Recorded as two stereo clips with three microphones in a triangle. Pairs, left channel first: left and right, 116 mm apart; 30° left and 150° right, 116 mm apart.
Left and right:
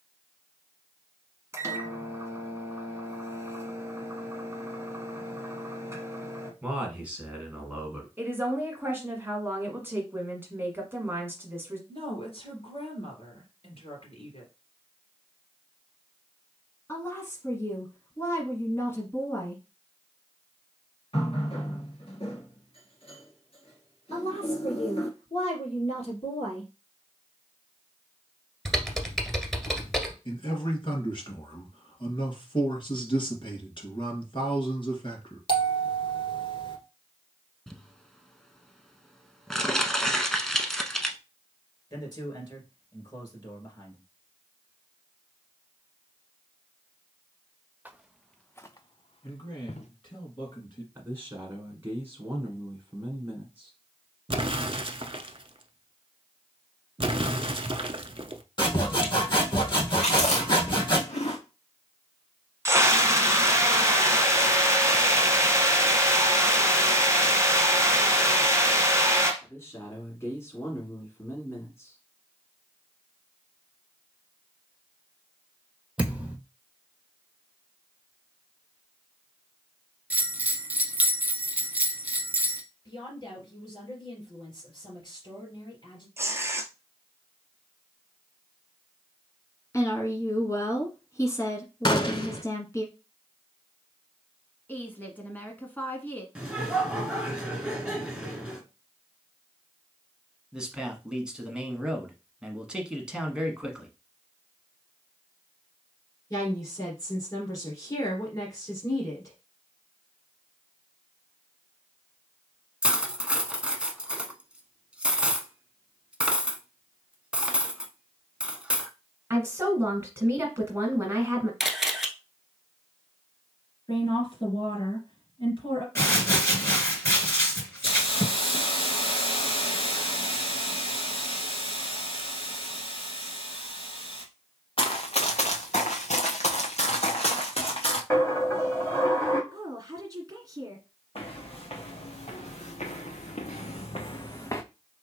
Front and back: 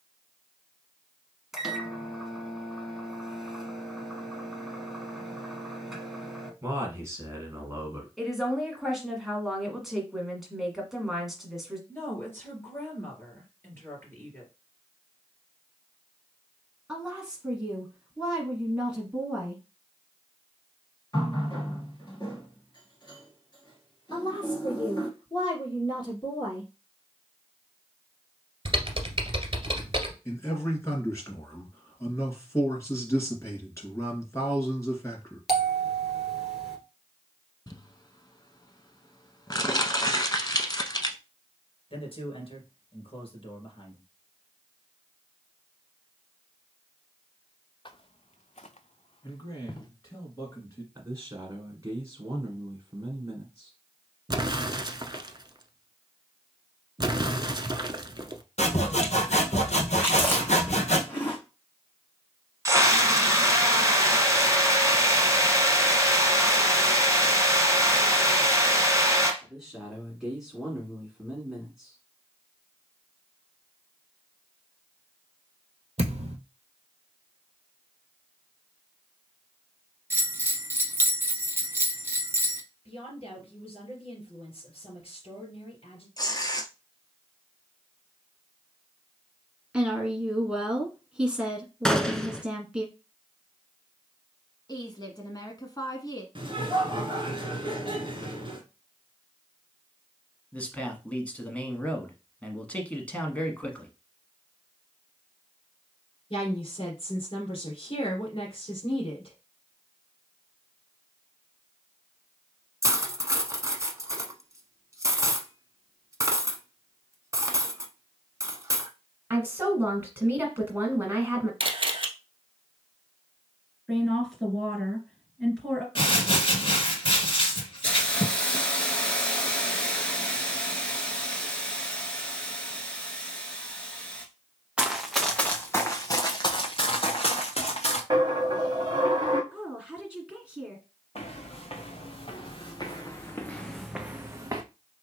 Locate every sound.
1.5 s a microwave: 65° right, 1.0 m
6.6 s a man speaking: 155° right, 1.6 m
8.2 s a woman speaking: 65° right, 1.5 m
11.9 s a woman speaking: 100° left, 2.5 m
16.9 s a woman speaking: 135° left, 1.2 m
21.1 s a running tap: 75° left, 1.7 m
24.1 s a woman speaking: 80° left, 2 m
28.6 s typing on a keyboard: straight behind, 1.7 m
30.2 s a man speaking: 85° left, 2 m
35.5 s a bell: 120° left, 1.6 m
37.7 s crumpling: 10° left, 0.7 m
41.9 s a man speaking: 45° left, 2 m
47.9 s footsteps: 15° right, 0.7 m; by 49.9 s 80° left, 0.9 m
49.2 s a man speaking: 70° left, 2 m
51.0 s a man speaking: 135° right, 1.1 m
54.3 s an explosion: 110° right, 0.5 m
58.6 s sawing: 40° left, 1.8 m
60.0 s chewing: 105° left, 1.5 m
62.6 s a scream: 125° right, 1.4 m
69.4 s a man speaking: 130° left, 1.9 m
76.0 s a thud: 170° right, 1.0 m
80.1 s a bell: 140° right, 0.8 m
82.8 s a woman speaking: 45° left, 2.5 m
86.2 s tearing paper: 25° right, 0.8 m
89.7 s a woman speaking: 135° left, 1.3 m
91.8 s a gunshot: 110° left, 0.5 m
94.7 s a woman speaking: 30° left, 1.3 m
96.3 s laughter: 170° right, 1.7 m
100.5 s a man speaking: 25° right, 1.0 m
106.3 s a woman speaking: 40° left, 1.8 m
112.8 s cutlery clinking: 160° right, 0.7 m
119.3 s a woman speaking: 115° right, 1.5 m
121.6 s a camera shutter: 175° right, 0.9 m
123.9 s a woman speaking: 115° left, 2.5 m
126.0 s crumpling: 35° left, 2 m
127.8 s a hiss: 110° left, 1.2 m
134.8 s running footsteps: 130° left, 1.0 m; by 138.0 s 55° left, 1.8 m
138.1 s a dropped coin: 160° left, 1.4 m
139.5 s a woman speaking: 75° right, 1.8 m
141.2 s footsteps: 60° left, 1.8 m; by 144.6 s 155° left, 0.8 m